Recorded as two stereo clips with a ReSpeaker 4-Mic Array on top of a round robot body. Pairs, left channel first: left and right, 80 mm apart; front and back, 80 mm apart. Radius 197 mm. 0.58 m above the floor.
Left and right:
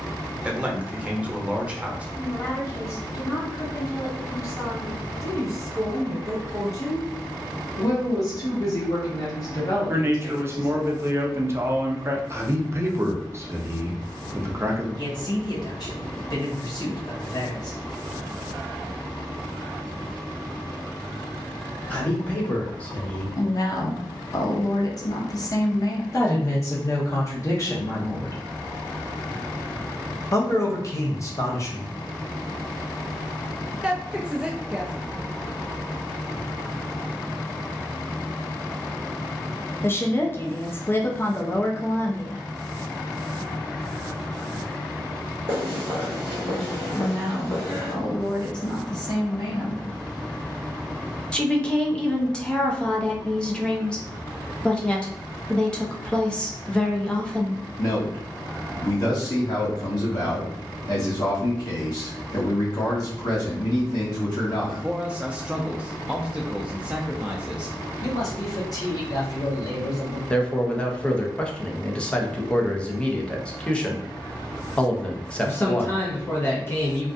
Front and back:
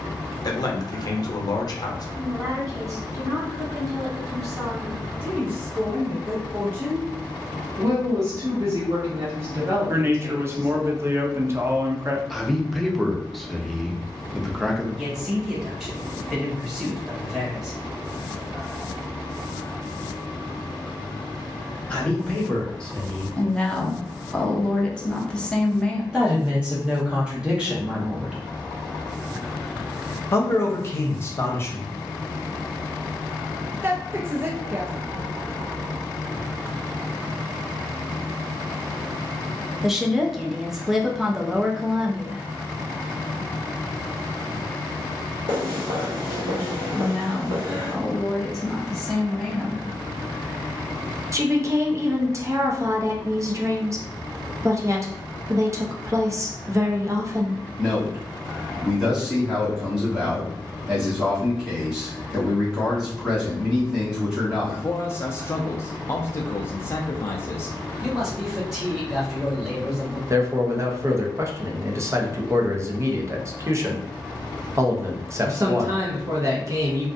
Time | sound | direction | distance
0.4 | a man speaking | 20° right | 0.9 m
2.1 | a woman speaking | 135° left | 1.6 m
5.2 | a woman speaking | 120° left | 1.4 m
7.8 | a woman speaking | 125° left | 1.2 m
9.9 | a man speaking | 135° right | 0.7 m
12.3 | a man speaking | 90° right | 0.8 m
15.0 | a man speaking | 95° left | 1.6 m
21.9 | a man speaking | 60° left | 1.2 m
23.4 | a woman speaking | 75° left | 0.7 m
26.1 | a woman speaking | 105° left | 1.0 m
30.3 | a man speaking | 50° left | 1.0 m
33.8 | a woman speaking | 155° right | 0.6 m
39.8 | a woman speaking | 100° left | 0.6 m
45.5 | footsteps | 135° right | 0.7 m
46.9 | a woman speaking | 90° left | 1.6 m
51.3 | a woman speaking | 160° left | 0.9 m
57.8 | a man speaking | 85° left | 1.7 m
64.7 | a man speaking | 20° right | 0.6 m
68.0 | a man speaking | 95° left | 1.7 m
70.3 | a man speaking | 160° left | 0.8 m
75.5 | a man speaking | 145° left | 0.8 m